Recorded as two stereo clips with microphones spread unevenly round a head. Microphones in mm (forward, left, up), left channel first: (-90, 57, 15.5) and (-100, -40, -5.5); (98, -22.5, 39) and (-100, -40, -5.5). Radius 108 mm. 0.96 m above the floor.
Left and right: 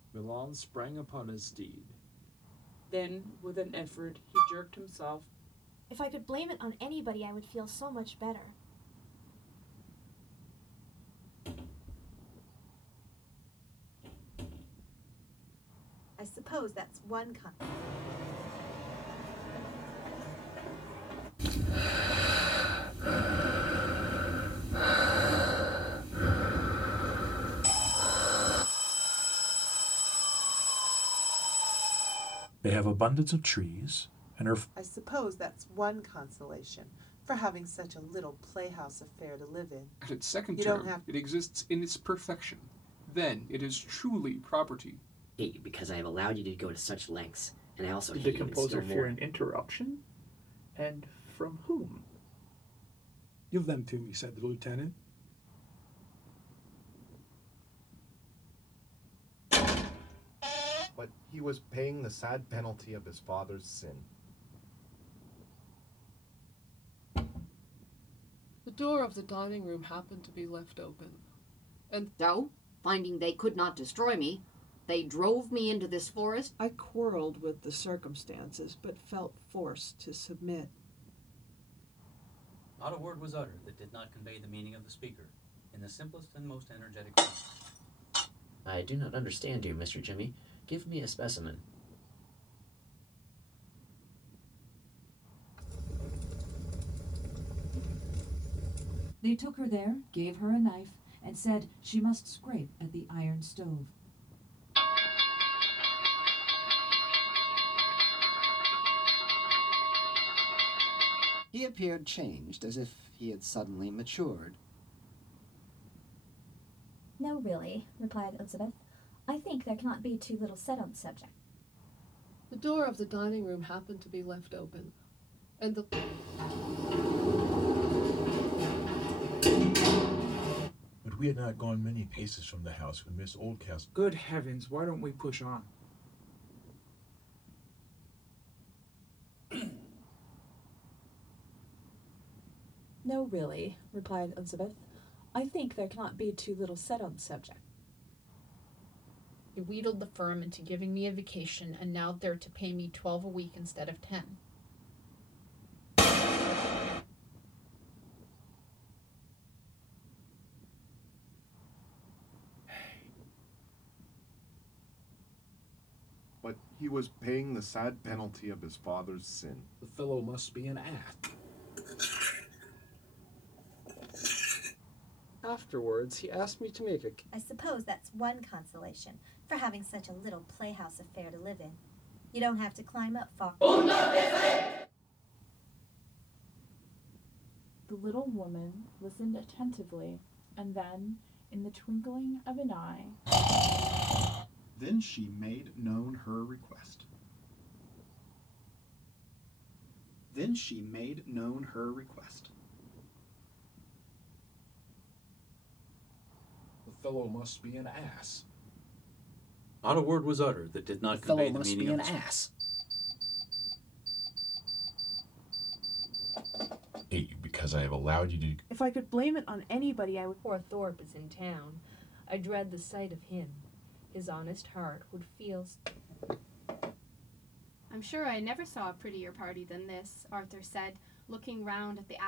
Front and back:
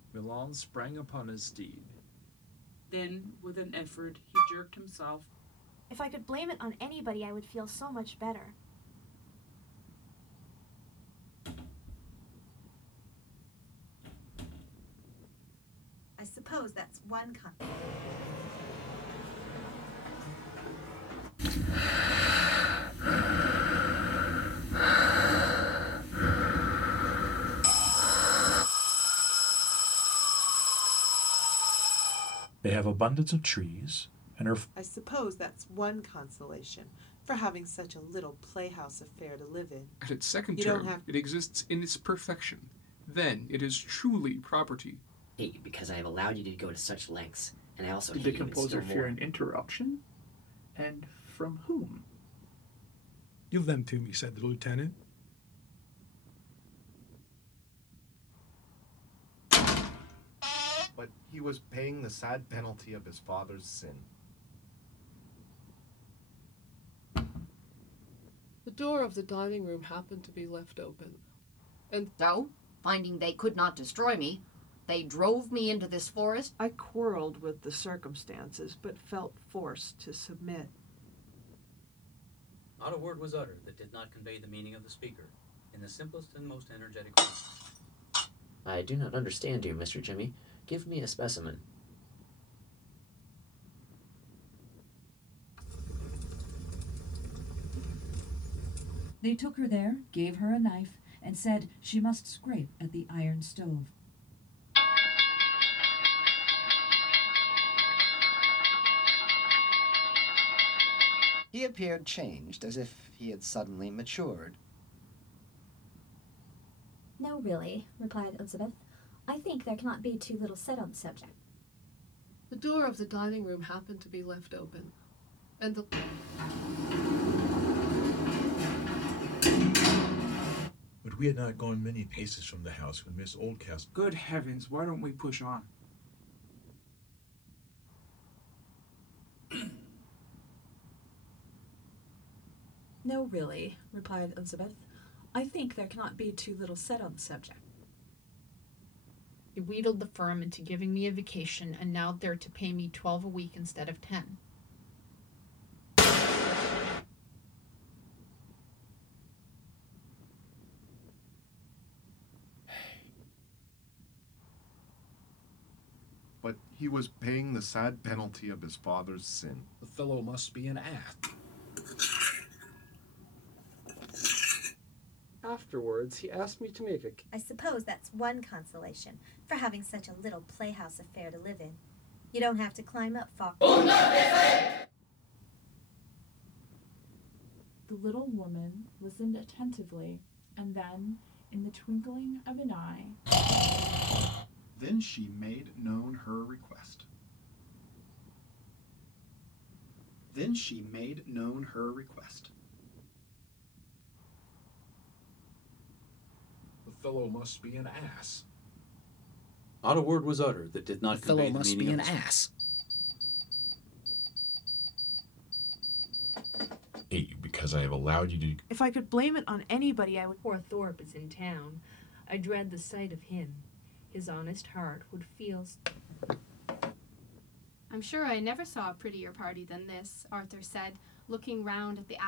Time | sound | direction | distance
0.1 | a man speaking | 25° right | 1.4 m
2.9 | a woman speaking | 5° right | 2 m
4.3 | a flute | 90° right | 0.9 m
5.9 | a woman speaking | 85° right | 1.3 m
11.4 | a cupboard door | 35° left | 2 m
16.2 | a woman speaking | 5° right | 2 m
17.6 | footsteps | 40° left | 1.3 m
21.4 | breathing | 5° right | 3 m
27.6 | an alarm | 20° left | 1.1 m
32.6 | a man speaking | 120° right | 0.9 m
34.8 | a woman speaking | 60° right | 1.1 m
40.0 | a man speaking | 15° right | 1.0 m
45.4 | a man speaking | 20° left | 3 m
48.1 | a man speaking | 5° right | 1.6 m
53.5 | a man speaking | 35° right | 0.7 m
59.5 | a door slam | 25° left | 0.8 m
61.0 | a man speaking | 10° right | 2.0 m
67.2 | a cupboard door | 30° left | 0.7 m
68.7 | a woman speaking | 60° left | 0.8 m
72.2 | a woman speaking | 35° left | 1.5 m
76.6 | a woman speaking | 95° right | 1.2 m
82.8 | a man speaking | 10° left | 3 m
87.2 | hammering | 25° left | 2.5 m
88.7 | a man speaking | 60° right | 1.3 m
95.6 | a crack | 5° left | 3 m
99.2 | a woman speaking | 45° right | 1.6 m
104.8 | a bell | 20° right | 1.4 m
111.5 | a man speaking | 85° right | 1.1 m
117.2 | a woman speaking | 20° left | 1.4 m
122.5 | a woman speaking | 15° right | 2 m
125.9 | a sliding door | 10° right | 1.8 m
131.0 | a man speaking | 35° right | 1.5 m
133.9 | a woman speaking | 15° right | 2.5 m
139.5 | throat clearing | 5° right | 2 m
143.0 | a woman speaking | 15° right | 1.8 m
149.6 | a woman speaking | 55° right | 1.3 m
156.0 | a gunshot | 40° left | 0.9 m
162.7 | whispering | 65° right | 0.6 m
166.4 | a man speaking | 5° left | 0.8 m
169.8 | a man speaking | 25° right | 1.5 m
171.2 | cutlery clinking | 25° left | 0.8 m
175.4 | a man speaking | 125° left | 0.6 m
177.3 | a woman speaking | 35° right | 1.6 m
183.6 | a shout | 15° right | 0.5 m
187.9 | a woman speaking | 35° left | 2.5 m
193.3 | snoring | 20° left | 2 m
194.8 | a man speaking | 25° left | 1.9 m
200.3 | a man speaking | 20° left | 2.5 m
206.9 | a man speaking | 15° left | 2.0 m
209.8 | a man speaking | 70° right | 0.9 m
211.1 | a man speaking | 25° right | 0.5 m
212.6 | an alarm clock | straight ahead | 2.5 m
217.1 | a man speaking | 65° right | 1.4 m
218.7 | a woman speaking | 5° left | 0.6 m
220.4 | a woman speaking | 50° right | 1.3 m
225.9 | a toilet flushing | 15° left | 0.6 m
227.9 | a woman speaking | 5° right | 1.4 m